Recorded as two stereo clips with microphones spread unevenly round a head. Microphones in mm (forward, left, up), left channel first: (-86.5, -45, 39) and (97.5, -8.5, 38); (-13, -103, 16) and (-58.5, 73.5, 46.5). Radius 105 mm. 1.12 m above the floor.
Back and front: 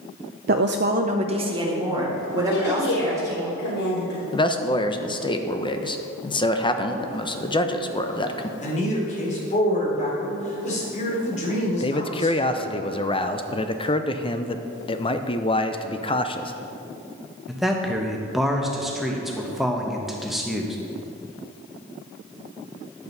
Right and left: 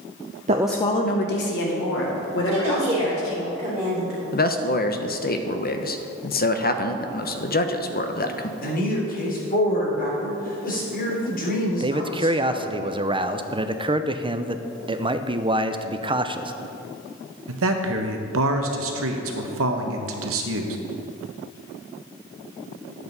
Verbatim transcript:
That will swallow no Medici anymore. Whatever else. The best lawyers in the state were Whigs, and so it happened that most of the judges were of that company. And neither case forward or backward. The spirit of the dream is David's curiosity was aroused, but it occurred to him that it might be wise to be cautious. At that period, bars to streets were falling into disuse.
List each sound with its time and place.
0.5 s a woman speaking: 50° left, 0.5 m; by 3.5 s 65° right, 4 m
2.5 s a woman speaking: straight behind, 2.5 m
4.3 s a man speaking: 105° right, 0.8 m
8.6 s a man speaking: 115° right, 3 m
11.8 s a man speaking: 160° left, 0.6 m
17.5 s a man speaking: 100° left, 1.1 m